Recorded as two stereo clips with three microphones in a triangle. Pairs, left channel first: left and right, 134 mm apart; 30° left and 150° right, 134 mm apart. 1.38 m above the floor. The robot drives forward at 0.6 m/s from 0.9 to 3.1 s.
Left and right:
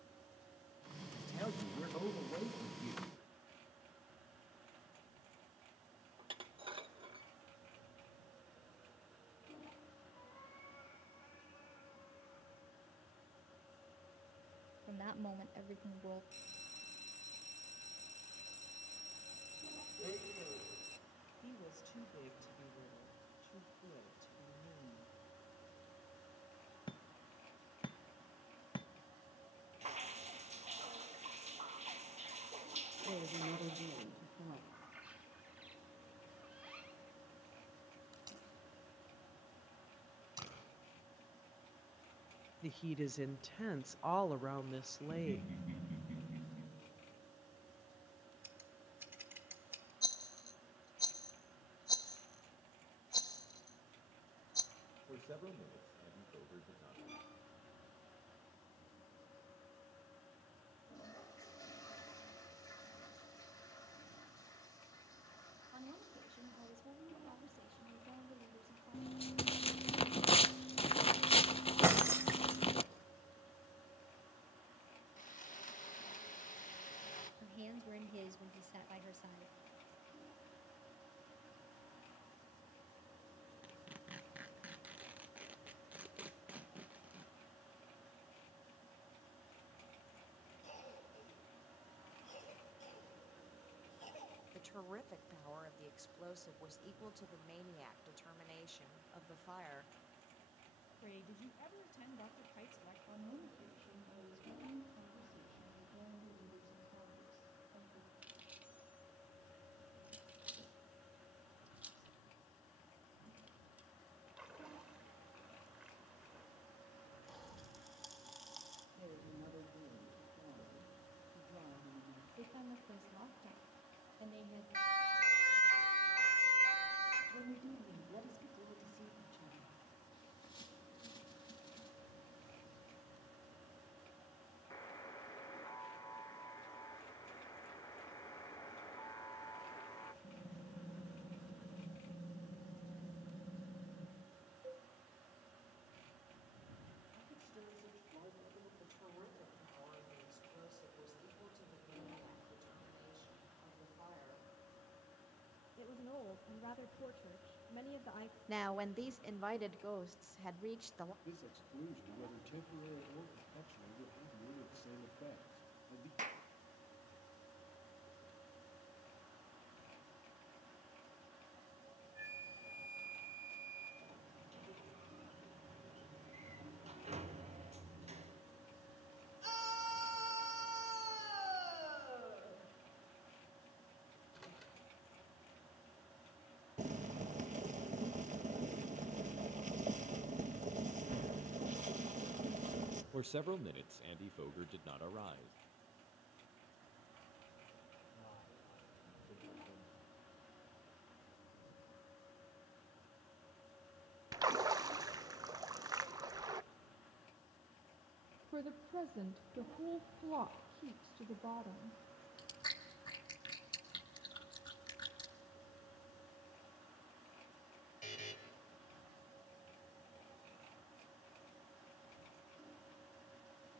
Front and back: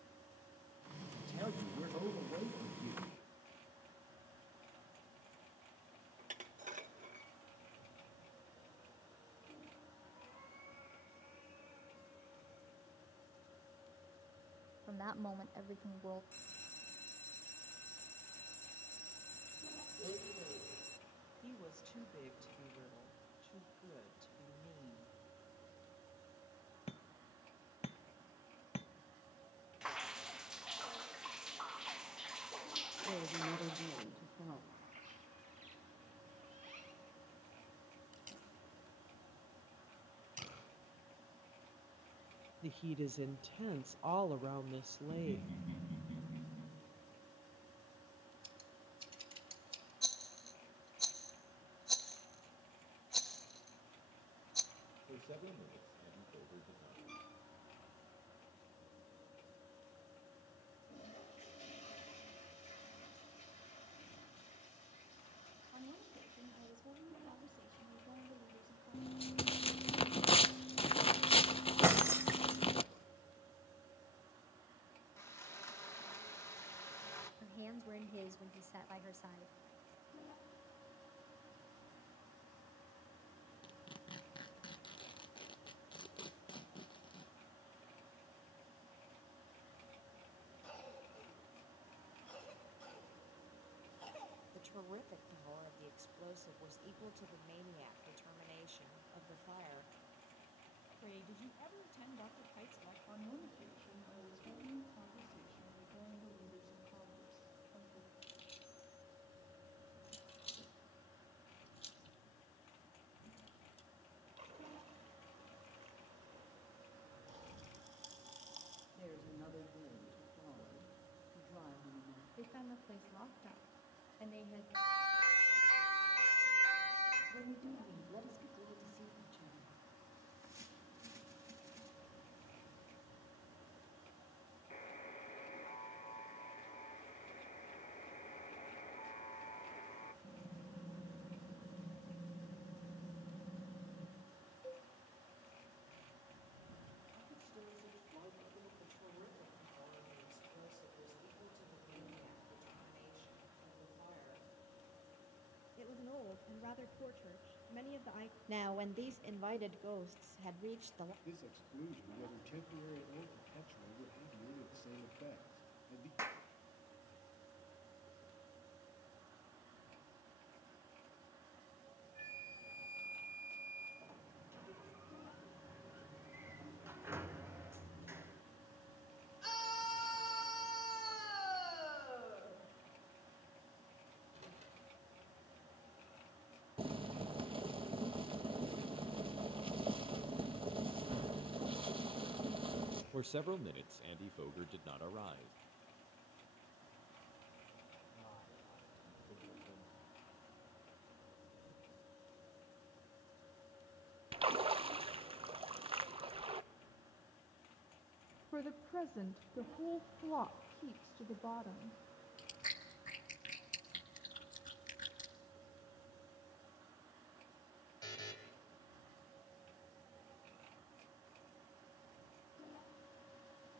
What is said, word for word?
Tell you we're overweight you. From that moment, everything broke. He was too big to be little, too good to be mean. There's another day to fight. The heat is intense all around this lake. For several minutes, Eddie filtered the coffee. On one occasion, I was holding a conversation with one of the leaders of Her hands were in his when he sat by her side. The terrific power of the explosive was equal to the maniac determination of the fire. Ray, did you ever attend Doctor Kite's lecture? On one occasion, I was holding a conversation with one of the leaders of Congress. Of the... There's another day to follow. Driving. They found the place locked up, and they had... When we do leave, let us get ready to see each other. The terrific power of the explosive was equal to the maniac determination of the fire. It was an old and rather poor church. Many of the icons... Now, when these invited ghosts had reached the... This exclusion, whether temporary or perpetual, would have nearly the same effect. And the... For several minutes, Andy Foger did not arrive. For the present, the whole flock keeps to the bottom.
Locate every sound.
1.1 s a man speaking: 155° left, 1.9 m; by 3.1 s 165° left, 3 m
6.2 s dishes clattering: 140° right, 1.0 m
10.1 s a cat meowing: 165° left, 8 m
14.9 s a woman speaking: 85° right, 0.5 m
16.3 s a bell: 100° left, 0.6 m
20.0 s a blender: 165° left, 2 m
21.4 s a woman speaking: 115° left, 1.4 m
26.9 s hammering: 50° left, 0.7 m
29.8 s dripping: 65° right, 0.7 m
33.0 s a woman speaking: 70° right, 1.6 m
34.7 s a bird: 170° right, 2 m
38.1 s tape being pulled: 150° right, 4.5 m
42.6 s a woman speaking: straight behind, 0.5 m
45.1 s laughter: 110° right, 9.5 m
48.4 s scissors: 155° right, 1.2 m
50.0 s a rattle: 115° left, 0.8 m
55.1 s a man speaking: 160° right, 1.7 m
57.1 s a violin: 115° left, 5 m
60.9 s a toilet flushing: 30° left, 1.9 m
65.7 s a woman speaking: 135° right, 2 m
68.9 s tearing paper: 60° left, 0.5 m
71.8 s breaking glass: 120° right, 1.2 m
75.2 s sawing: 100° left, 1.3 m
77.4 s a woman speaking: 80° right, 1.0 m
83.6 s tearing paper: 15° right, 0.7 m
90.6 s a cough: 110° left, 8.5 m
94.5 s a woman speaking: straight behind, 0.9 m
101.0 s a woman speaking: 70° left, 1.5 m
103.1 s a woman speaking: 65° right, 2.5 m
108.2 s keys jangling: 10° right, 1.3 m
114.3 s a splash: 175° right, 2 m
117.3 s a pop: straight behind, 2.0 m
119.0 s a woman speaking: 60° right, 2.5 m
122.4 s a woman speaking: 50° right, 2.5 m
124.7 s a siren: 95° right, 4 m; by 127.2 s 125° right, 6 m
127.3 s a woman speaking: 110° right, 3 m
130.1 s a bird: 145° left, 3 m
134.7 s a buzzer: 30° left, 0.8 m
140.2 s typing on a keyboard: 85° left, 7.5 m
144.6 s a cowbell: 55° right, 2.5 m
147.1 s a man speaking: 110° right, 4 m
148.8 s a woman speaking: 150° right, 6 m
155.8 s a woman speaking: 50° left, 0.7 m
158.5 s a woman speaking: 175° right, 0.8 m
161.2 s a man speaking: 50° left, 2 m
166.2 s a clap: 80° right, 1.4 m
172.2 s a flute: 155° right, 4.5 m
174.0 s a sliding door: 80° right, 0.8 m
179.4 s a scream: 60° right, 7.5 m
184.2 s a microwave: straight behind, 5 m
186.8 s boiling: 100° right, 1.0 m
193.1 s a man speaking: 120° right, 0.5 m
198.1 s a man speaking: 75° left, 2.0 m
204.3 s a splash: 140° right, 0.6 m
208.5 s a woman speaking: 45° right, 0.8 m
212.4 s chewing: 35° left, 1.8 m
218.0 s a buzzer: 90° left, 3.5 m